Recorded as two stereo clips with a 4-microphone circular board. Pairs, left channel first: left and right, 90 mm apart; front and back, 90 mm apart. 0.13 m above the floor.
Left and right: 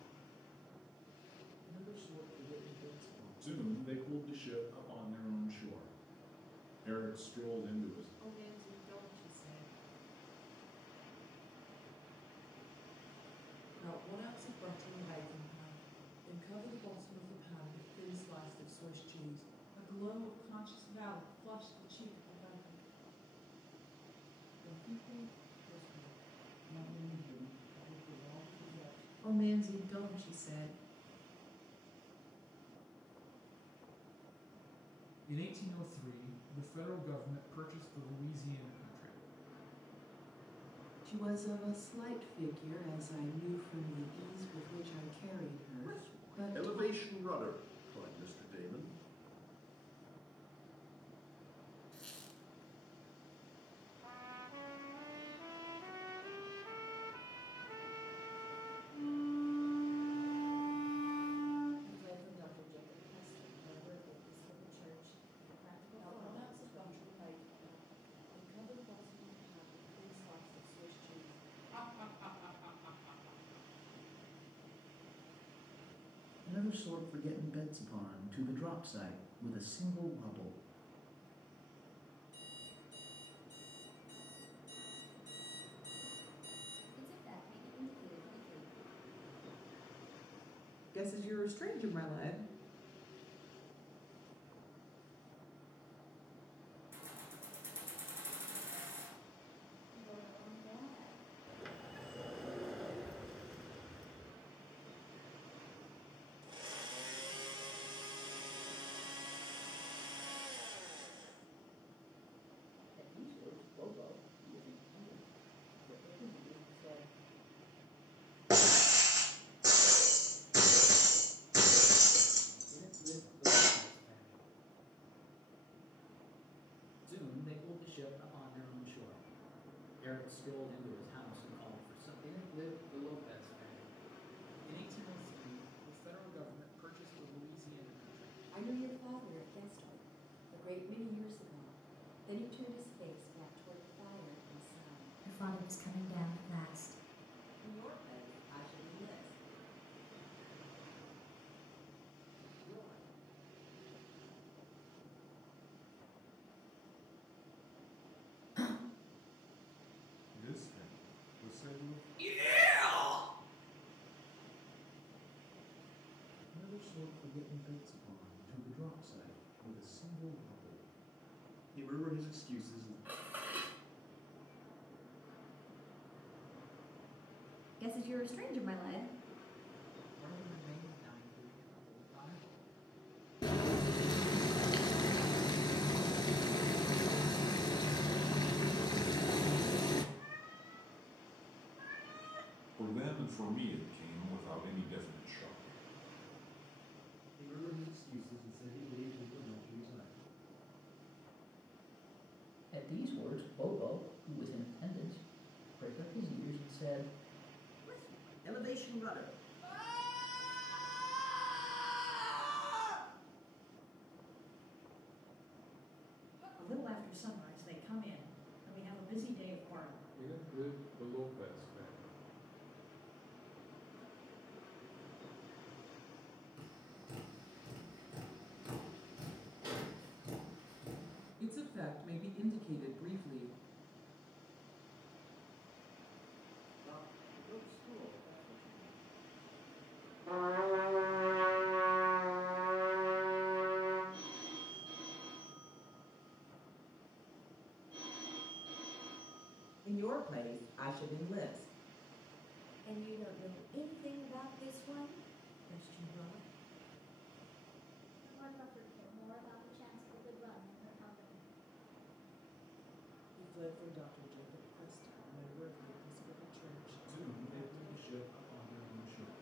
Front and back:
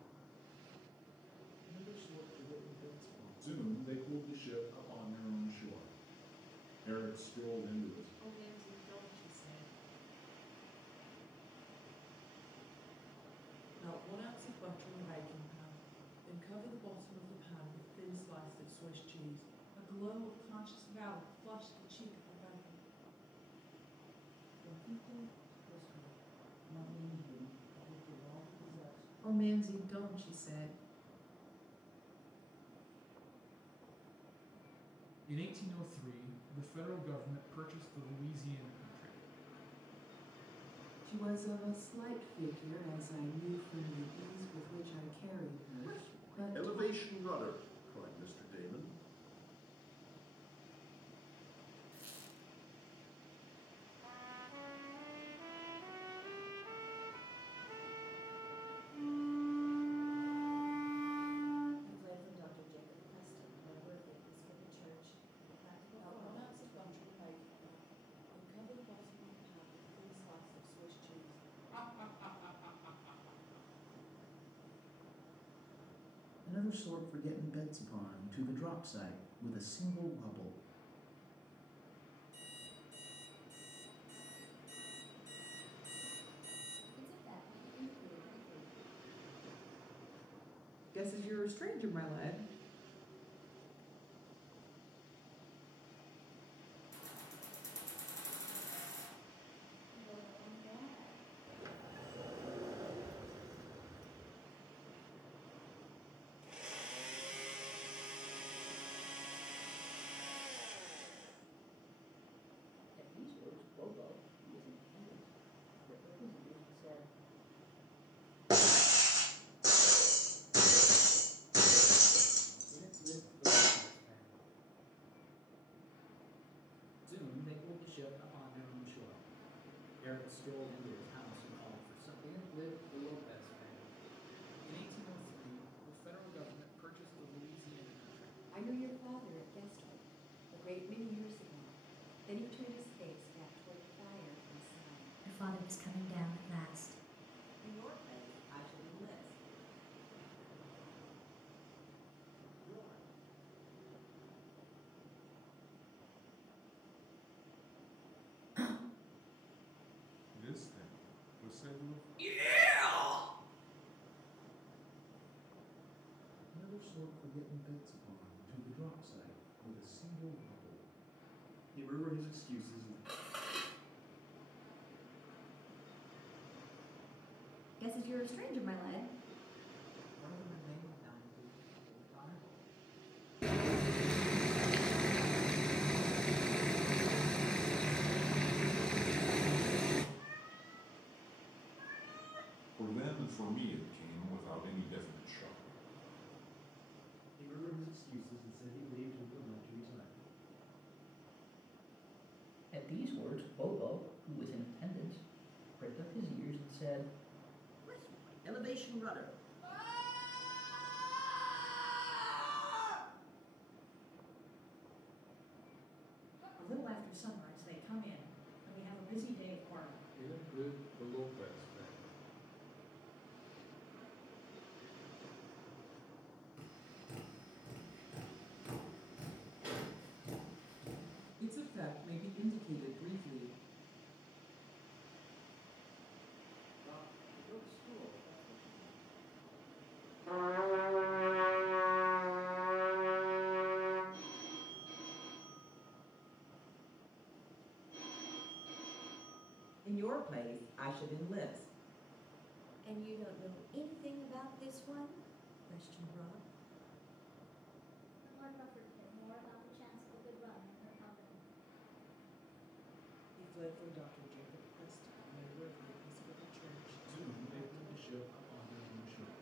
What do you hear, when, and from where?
1.7 s a man speaking: 75° right, 3 m
3.4 s a man speaking: 10° right, 1.7 m
8.2 s a woman speaking: 120° right, 1.1 m
13.8 s a woman speaking: 60° left, 1.5 m
19.8 s a woman speaking: 70° left, 3 m
24.6 s a woman speaking: 135° right, 2 m
29.2 s a woman speaking: 55° left, 1.7 m
35.3 s a man speaking: 100° left, 1.3 m
41.0 s a woman speaking: straight ahead, 1.6 m
45.8 s a man speaking: 50° right, 1.4 m
51.9 s a squeak: 165° left, 0.9 m
54.0 s a trumpet: 135° right, 0.6 m
58.9 s a flute: 75° left, 2.0 m
61.8 s a woman speaking: 35° right, 3 m
66.0 s a woman speaking: 35° right, 3.5 m
71.7 s laughter: 50° right, 3 m
76.5 s a man speaking: 35° right, 1.6 m
82.3 s an alarm clock: 130° right, 3 m
87.0 s a woman speaking: 5° left, 3 m
90.9 s a woman speaking: 50° left, 1.2 m
96.9 s keys jangling: 40° right, 1.3 m
99.9 s a woman speaking: 30° left, 3.5 m
101.5 s a sliding door: 175° right, 0.7 m
106.4 s a blender: 100° right, 0.9 m
113.0 s a man speaking: 40° right, 3.5 m
118.5 s breaking glass: 140° right, 2.0 m
122.7 s a man speaking: 30° left, 3.5 m
127.1 s a man speaking: 40° left, 1.5 m
132.2 s a man speaking: 10° right, 3 m
134.6 s a man speaking: 60° right, 1.4 m
138.5 s a woman speaking: 80° right, 2.5 m
145.2 s a woman speaking: 80° left, 1.4 m
147.6 s a woman speaking: 60° left, 3.5 m
152.7 s a man speaking: 30° left, 1.3 m
158.6 s a gasp: 125° left, 0.7 m
160.3 s a man speaking: 100° left, 1.3 m
162.2 s a shout: 100° right, 1.9 m
166.5 s a man speaking: 125° right, 1.5 m
171.8 s a man speaking: 20° right, 1.4 m
173.1 s dishes clattering: 100° right, 0.7 m
177.8 s a woman speaking: 40° right, 1.1 m
180.2 s a woman speaking: 170° right, 1.4 m
183.4 s boiling: 80° left, 0.6 m
190.2 s a cat meowing: 125° right, 2 m
192.8 s a man speaking: 45° right, 2 m
197.4 s a man speaking: 50° left, 1.9 m
202.7 s a man speaking: 65° left, 2 m
207.9 s a man speaking: 105° left, 1.6 m
209.6 s a shout: straight ahead, 2.5 m
216.6 s a man speaking: 50° right, 2.5 m
220.2 s a man speaking: 75° right, 3 m
226.6 s tapping: 110° right, 3 m
231.4 s a woman speaking: 145° right, 2 m
236.8 s a man speaking: 35° right, 2.5 m
240.3 s a trumpet: 90° right, 3 m
244.1 s a phone ringing: 60° right, 3 m
249.8 s a woman speaking: 65° left, 1.5 m
252.8 s a woman speaking: 100° left, 1.2 m
258.2 s a woman speaking: 65° right, 3.5 m
263.4 s a woman speaking: 85° right, 1.9 m
267.1 s a man speaking: 70° left, 1.8 m